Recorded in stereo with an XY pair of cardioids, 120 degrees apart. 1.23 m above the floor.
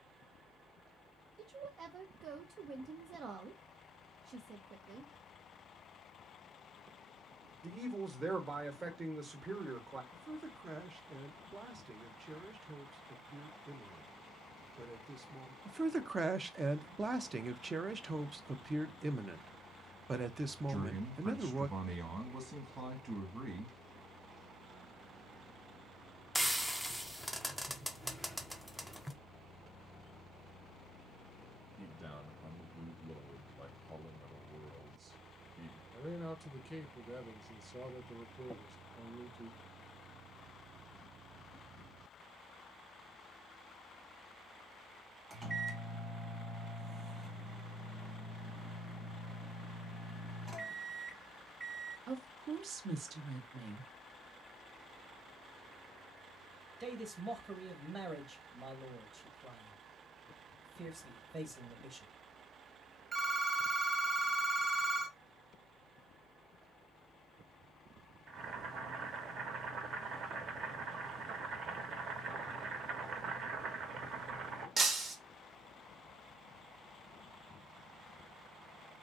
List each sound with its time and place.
1.4 s a woman speaking: 50° right, 0.5 m
7.6 s a man speaking: 30° right, 1.1 m
10.1 s a man speaking: 30° right, 0.9 m
15.7 s a man speaking: 25° right, 0.5 m
20.7 s a man speaking: 25° right, 1.4 m
26.4 s frying: straight ahead, 0.5 m
31.8 s a man speaking: 5° right, 0.8 m
35.9 s a man speaking: 5° right, 0.7 m
38.5 s tapping: 15° left, 0.7 m
45.3 s a microwave: 20° right, 1.3 m
52.1 s a woman speaking: 55° right, 0.8 m
56.8 s a man speaking: 30° right, 1.3 m
63.1 s a phone ringing: 30° right, 1.1 m
68.3 s boiling: 55° right, 1.0 m
74.8 s breaking glass: 35° right, 1.1 m